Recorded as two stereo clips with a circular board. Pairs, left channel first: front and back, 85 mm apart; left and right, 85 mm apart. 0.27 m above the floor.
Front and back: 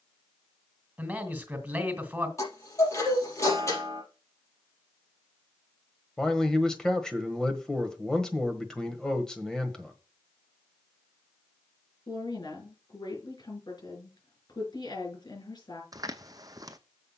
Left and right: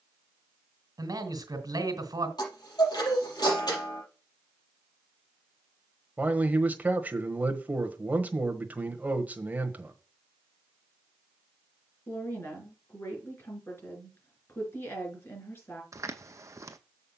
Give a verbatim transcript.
The manuscript lay before... Finally, he was captured and led forth once more between Oates and Anton. Florina, greatly comforted, put the eggs in her sack.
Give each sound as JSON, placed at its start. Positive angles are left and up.
{"t": 1.0, "sound": "a man speaking", "azimuth_deg": -110, "distance_m": 2.0}
{"t": 2.4, "sound": "a chime", "azimuth_deg": 50, "distance_m": 5.0}
{"t": 6.2, "sound": "a man speaking", "azimuth_deg": -65, "distance_m": 1.2}
{"t": 12.1, "sound": "a woman speaking", "azimuth_deg": 30, "distance_m": 4.5}
{"t": 15.9, "sound": "footsteps", "azimuth_deg": -140, "distance_m": 0.7}